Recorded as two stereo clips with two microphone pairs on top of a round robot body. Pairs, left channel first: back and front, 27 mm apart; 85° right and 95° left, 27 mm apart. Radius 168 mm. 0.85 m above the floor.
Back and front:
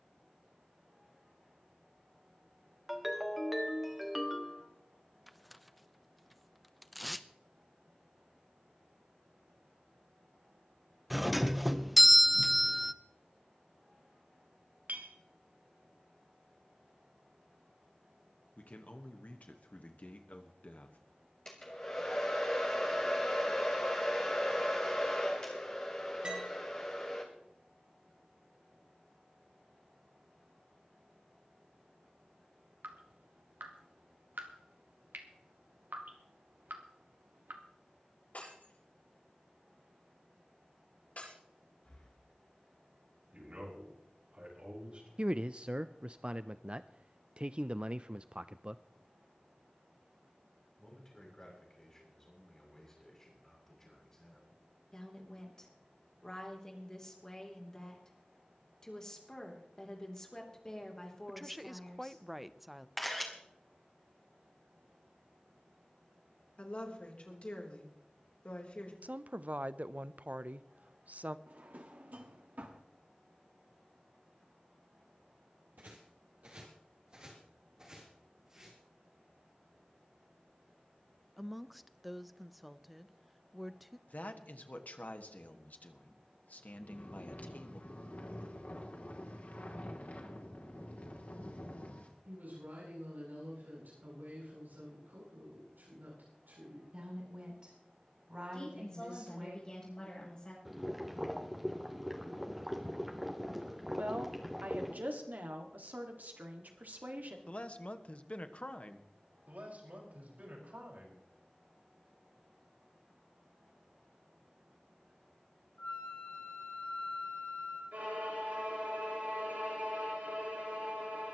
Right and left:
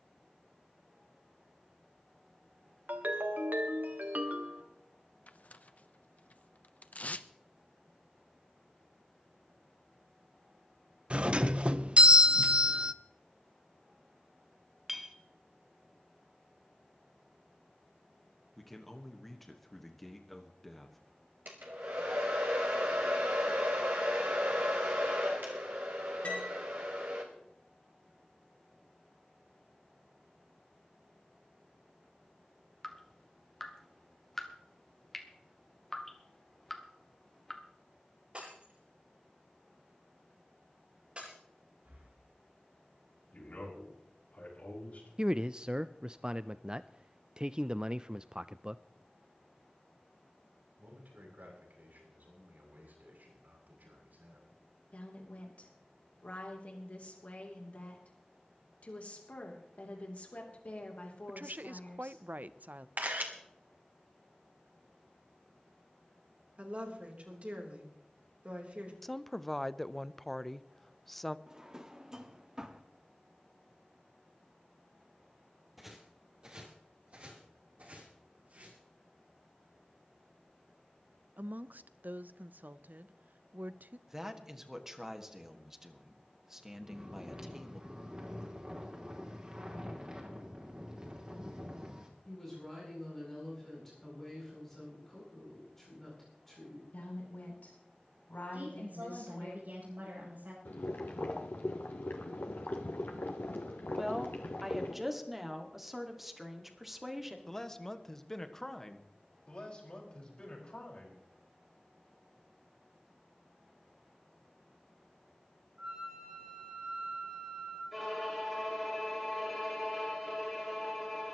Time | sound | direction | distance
2.9 | a ringtone | 85° left | 1.2 m
5.3 | tearing paper | 95° right | 0.9 m
11.1 | a doorbell | 90° left | 1.0 m
14.9 | a clink | 15° left | 1.3 m
18.6 | a man speaking | 165° right | 1.4 m
21.4 | a hair dryer | 110° left | 0.9 m
26.2 | a piano | 55° right | 4.5 m
32.8 | dripping | straight ahead | 0.8 m
38.3 | breaking glass | 150° left | 9 m
41.8 | breathing | 120° left | 8 m
43.3 | a man speaking | 50° right | 7 m
45.2 | a man speaking | 45° left | 0.6 m
50.8 | a man speaking | 105° left | 7 m
54.9 | a woman speaking | 115° right | 3 m
61.3 | a woman speaking | 90° left | 0.7 m
63.0 | a camera shutter | 95° left | 1.9 m
66.6 | a woman speaking | 140° left | 3.5 m
69.0 | a woman speaking | straight ahead | 0.7 m
71.5 | a drawer | 30° left | 1.2 m
75.8 | footsteps | 15° left | 1.7 m
81.4 | a woman speaking | 90° left | 0.6 m
84.1 | a man speaking | 175° left | 1.7 m
86.8 | snoring | 160° left | 2.5 m
92.2 | a woman speaking | 5° right | 9 m
96.9 | a woman speaking | 60° right | 8 m
98.5 | a woman speaking | 120° left | 8 m
100.7 | boiling | 85° right | 0.8 m
104.0 | a woman speaking | 15° left | 1.9 m
107.5 | a man speaking | 155° right | 1.5 m
109.5 | a man speaking | 25° right | 5.5 m
115.8 | a flute | 160° left | 7 m
117.9 | a violin | 10° left | 7.5 m